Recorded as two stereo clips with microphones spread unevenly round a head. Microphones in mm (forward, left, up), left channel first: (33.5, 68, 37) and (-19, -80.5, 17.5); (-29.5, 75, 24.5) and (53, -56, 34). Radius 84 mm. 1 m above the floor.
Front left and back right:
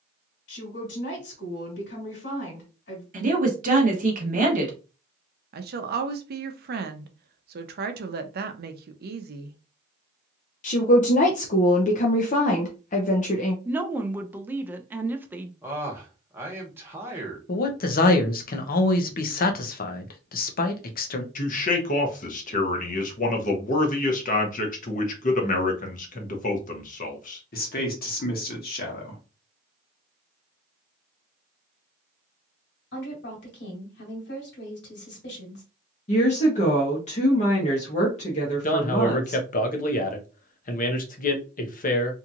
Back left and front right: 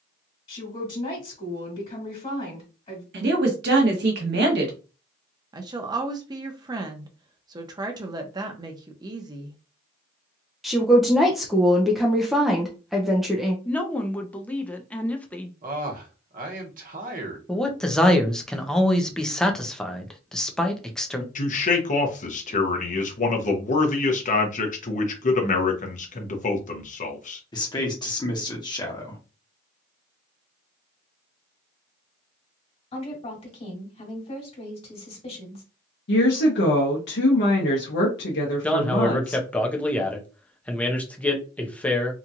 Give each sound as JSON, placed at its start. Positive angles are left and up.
{"t": 0.5, "sound": "a woman speaking", "azimuth_deg": 75, "distance_m": 1.8}
{"t": 3.1, "sound": "a woman speaking", "azimuth_deg": -75, "distance_m": 1.2}
{"t": 5.5, "sound": "a woman speaking", "azimuth_deg": -125, "distance_m": 0.6}
{"t": 10.6, "sound": "a woman speaking", "azimuth_deg": 35, "distance_m": 0.6}
{"t": 13.7, "sound": "a woman speaking", "azimuth_deg": -170, "distance_m": 0.5}
{"t": 15.6, "sound": "a man speaking", "azimuth_deg": -40, "distance_m": 1.1}
{"t": 17.5, "sound": "a man speaking", "azimuth_deg": 40, "distance_m": 0.6}
{"t": 21.4, "sound": "a man speaking", "azimuth_deg": 105, "distance_m": 0.9}
{"t": 27.5, "sound": "a man speaking", "azimuth_deg": 70, "distance_m": 1.2}
{"t": 32.9, "sound": "a woman speaking", "azimuth_deg": 75, "distance_m": 1.8}
{"t": 36.1, "sound": "a woman speaking", "azimuth_deg": 120, "distance_m": 0.8}
{"t": 38.6, "sound": "a man speaking", "azimuth_deg": 45, "distance_m": 0.8}